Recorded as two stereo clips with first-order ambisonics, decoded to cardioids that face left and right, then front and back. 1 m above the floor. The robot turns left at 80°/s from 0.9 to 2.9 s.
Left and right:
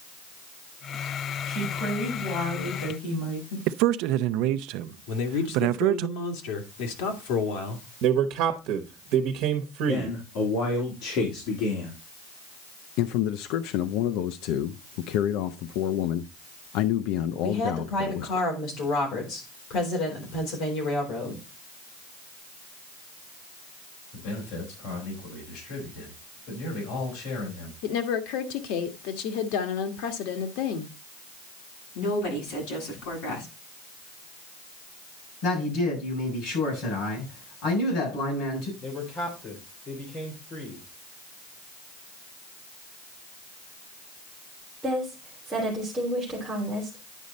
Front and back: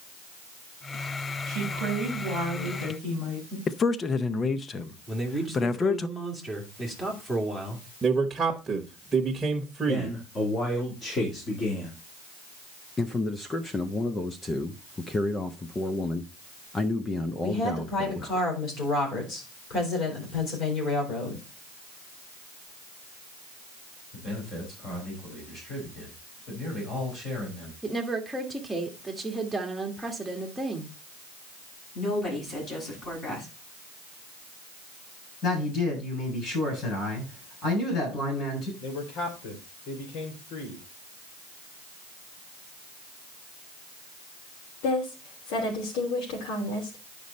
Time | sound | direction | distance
1.5 | a woman speaking | 155° left | 5.5 m
3.7 | a man speaking | 70° right | 0.6 m
5.1 | a man speaking | 80° left | 2.5 m
8.0 | a man speaking | 100° right | 1.1 m
9.9 | a man speaking | 65° left | 3 m
13.0 | a man speaking | 75° left | 0.6 m
17.4 | a woman speaking | 50° left | 4 m
24.1 | a man speaking | 60° left | 4.5 m
27.8 | a woman speaking | 95° left | 1.5 m
31.9 | a woman speaking | 60° left | 8.5 m
35.4 | a man speaking | 45° left | 7 m
38.8 | a man speaking | 25° left | 3 m
44.8 | a woman speaking | straight ahead | 3 m